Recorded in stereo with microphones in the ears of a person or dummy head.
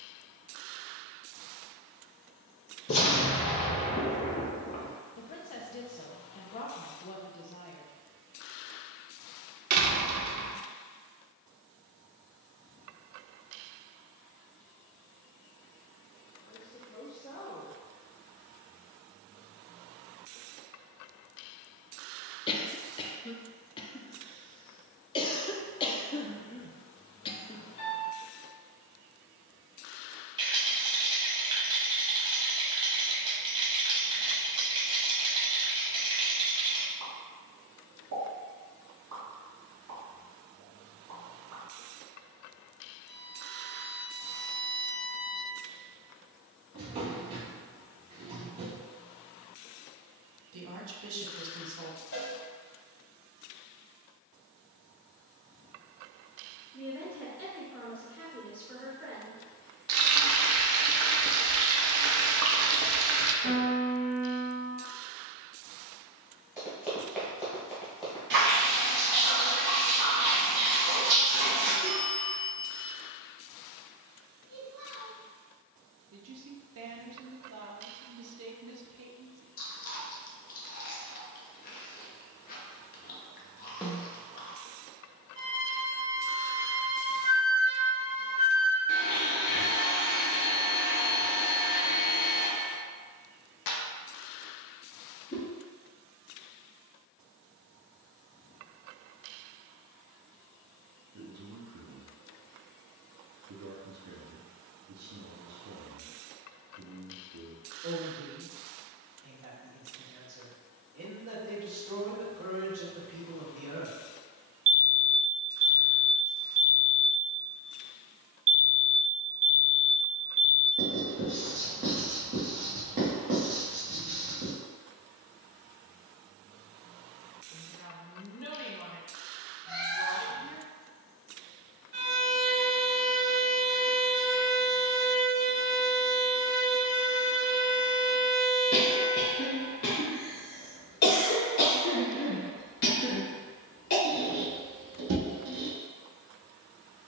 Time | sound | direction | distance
2.9 | an explosion | 40° left (ahead or behind) | 0.5 m
5.2 | a woman speaking | 35° left (ahead or behind) | 0.6 m
9.7 | a door slam | 45° right (ahead or behind) | 0.6 m
16.4 | a woman speaking | 40° left (ahead or behind) | 0.6 m
22.5 | a cough | 30° left (ahead or behind) | 0.6 m
27.8 | a piano | 40° left (ahead or behind) | 1.0 m
30.4 | a rattle | 25° right (ahead or behind) | 1.0 m
37.0 | a pop | 85° right | 1.8 m
43.1 | a violin | 60° left (ahead or behind) | 1.4 m
46.7 | a drawer | 30° right (ahead or behind) | 0.7 m
50.5 | a woman speaking | 70° right (ahead or behind) | 1.1 m
52.1 | a cowbell | 45° left (ahead or behind) | 1.1 m
56.7 | a woman speaking | 15° left (ahead or behind) | 0.8 m
59.9 | frying | 80° right | 0.6 m
63.4 | a piano | 50° right (ahead or behind) | 1.1 m
66.6 | running footsteps | 15° right (ahead or behind) | 1.4 m
68.3 | dripping | 50° right (ahead or behind) | 1.4 m
71.8 | a bell | 45° left (ahead or behind) | 1.2 m
74.5 | a child speaking | 85° right | 1.9 m
76.1 | a woman speaking | 65° right (ahead or behind) | 0.7 m
79.6 | chewing | 50° left (ahead or behind) | 0.7 m
83.8 | a snare drum | centre (ahead or behind) | 0.6 m
85.4 | a flute | 35° right (ahead or behind) | 0.9 m
88.9 | a blender | 55° left (ahead or behind) | 0.7 m
93.7 | a clap | 65° left (ahead or behind) | 0.6 m
95.3 | a whoosh | 45° left (ahead or behind) | 1.0 m
101.1 | a man speaking | 80° right | 0.7 m
107.8 | a man speaking | 40° right (ahead or behind) | 1.7 m
114.7 | a fire alarm | 30° right (ahead or behind) | 1.0 m
120.8 | writing | 40° right (ahead or behind) | 1.2 m
127.5 | a woman speaking | 75° left (ahead or behind) | 1.4 m
129.7 | a cat meowing | centre (ahead or behind) | 0.8 m
131.9 | a violin | 40° right (ahead or behind) | 1.1 m
138.7 | a cough | 50° left (ahead or behind) | 0.8 m
144.0 | a squeak | 65° right (ahead or behind) | 0.9 m